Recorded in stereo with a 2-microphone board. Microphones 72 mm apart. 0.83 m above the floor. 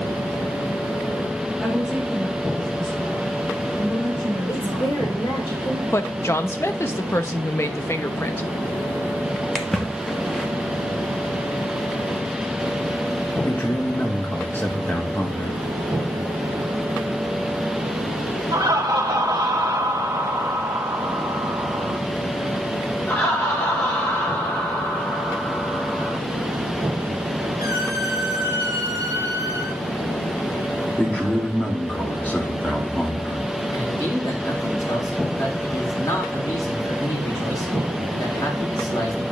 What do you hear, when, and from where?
1.6 s a woman speaking: 10° left (ahead or behind), 4 m
4.5 s a woman speaking: 70° left (ahead or behind), 2.5 m
5.9 s a woman speaking: 35° left (ahead or behind), 0.6 m
9.6 s a splash: 5° left (ahead or behind), 0.9 m
13.4 s a man speaking: 25° left (ahead or behind), 0.9 m
18.5 s laughter: 55° right (ahead or behind), 1.0 m
23.1 s laughter: 25° left (ahead or behind), 1.7 m
27.6 s a squeak: 50° right (ahead or behind), 1.0 m
31.0 s a man speaking: 20° left (ahead or behind), 1.8 m
33.7 s a man speaking: 50° left (ahead or behind), 1.9 m